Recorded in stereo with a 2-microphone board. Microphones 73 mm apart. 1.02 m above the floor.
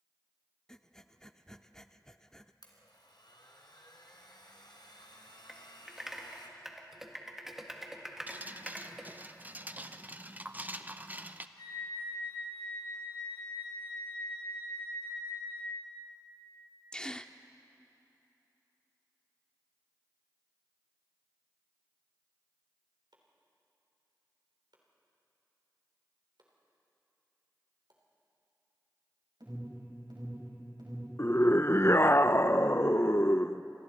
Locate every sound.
0.7 s breathing: 10° left (ahead or behind), 0.6 m
2.6 s a blender: 75° left (ahead or behind), 3 m
5.5 s typing on a keyboard: 5° right (ahead or behind), 2.0 m
8.3 s dripping: 25° right (ahead or behind), 0.7 m
11.6 s a flute: 80° left, 7.5 m
16.9 s a gasp: 10° left (ahead or behind), 0.6 m
23.1 s chopping: 85° right, 3.5 m
29.4 s an alarm: 75° right (ahead or behind), 7 m
31.2 s a scream: 35° left (ahead or behind), 0.5 m